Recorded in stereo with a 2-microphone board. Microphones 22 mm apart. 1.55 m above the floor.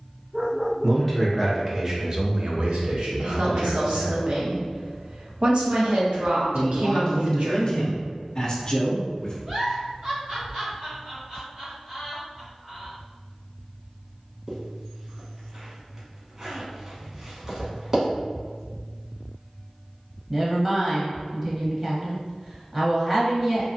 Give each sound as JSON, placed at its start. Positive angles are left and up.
{"t": 0.8, "sound": "a man speaking", "side_deg": 5, "distance_m": 1.1}
{"t": 3.2, "sound": "a woman speaking", "side_deg": -55, "distance_m": 0.9}
{"t": 6.5, "sound": "a man speaking", "side_deg": 40, "distance_m": 0.5}
{"t": 9.5, "sound": "a giggle", "side_deg": -50, "distance_m": 1.2}
{"t": 14.5, "sound": "a zipper", "side_deg": -20, "distance_m": 1.0}
{"t": 20.3, "sound": "a woman speaking", "side_deg": -20, "distance_m": 0.8}